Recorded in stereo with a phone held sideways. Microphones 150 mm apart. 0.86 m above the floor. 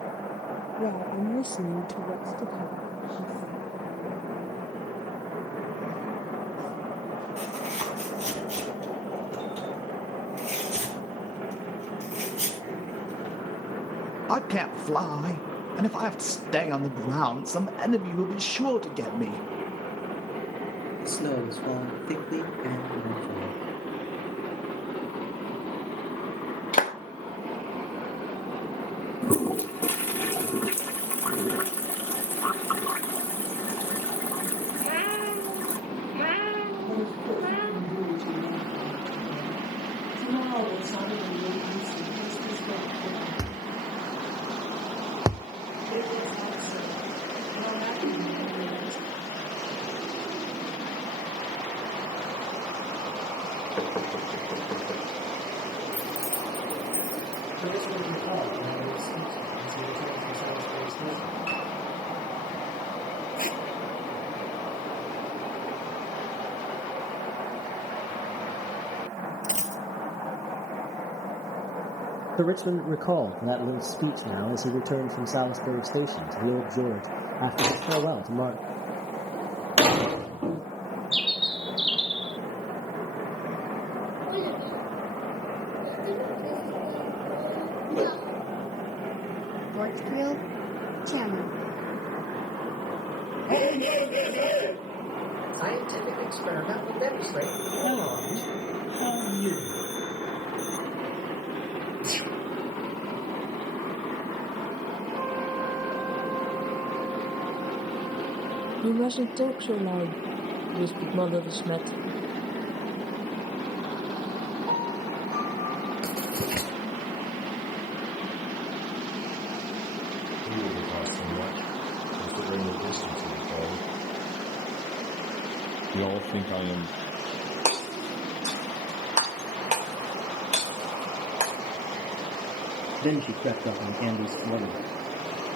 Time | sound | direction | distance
0.8 | a woman speaking | 60° left (ahead or behind) | 0.8 m
7.4 | tearing paper | 50° right (ahead or behind) | 3 m
14.3 | a man speaking | 5° left (ahead or behind) | 0.8 m
21.0 | a man speaking | 80° left | 1.5 m
26.7 | a clap | 60° left (ahead or behind) | 1.4 m
29.2 | a toilet flushing | 15° left (ahead or behind) | 0.8 m
34.8 | a cat meowing | 65° right (ahead or behind) | 1.1 m
36.8 | a woman speaking | 40° right (ahead or behind) | 5.5 m
43.4 | a thud | 25° right (ahead or behind) | 0.5 m
45.9 | a woman speaking | 65° right (ahead or behind) | 2.5 m
48.0 | a ringtone | 65° right (ahead or behind) | 9.5 m
53.8 | knocking | centre (ahead or behind) | 2 m
55.9 | keys jangling | 15° right (ahead or behind) | 2.5 m
57.6 | a man speaking | 65° right (ahead or behind) | 9.5 m
61.5 | a piano | 35° right (ahead or behind) | 6.5 m
63.4 | tape being pulled | 70° left (ahead or behind) | 0.9 m
69.4 | a dropped coin | 55° left (ahead or behind) | 1.2 m
72.4 | a man speaking | 25° right (ahead or behind) | 0.7 m
77.6 | a door slam | 40° right (ahead or behind) | 5 m
81.1 | a bird | 5° left (ahead or behind) | 0.6 m
84.3 | a child speaking | 80° right | 2.5 m
87.9 | a whoosh | 45° right (ahead or behind) | 5.5 m
89.7 | a woman speaking | 20° right (ahead or behind) | 1.6 m
93.5 | a shout | 60° left (ahead or behind) | 1.7 m
95.5 | a man speaking | 30° right (ahead or behind) | 4.5 m
97.4 | a man speaking | 45° left (ahead or behind) | 1.5 m
102.0 | a gunshot | 70° right (ahead or behind) | 5 m
105.2 | a trumpet | 30° right (ahead or behind) | 2.5 m
108.8 | a woman speaking | 30° right (ahead or behind) | 0.8 m
114.7 | a piano | 30° right (ahead or behind) | 8 m
116.0 | writing | 80° right | 1.6 m
120.5 | a man speaking | 35° right (ahead or behind) | 5 m
125.9 | a man speaking | 45° left (ahead or behind) | 0.6 m
127.7 | hammering | 50° right (ahead or behind) | 3 m
133.0 | a man speaking | 60° right (ahead or behind) | 1.2 m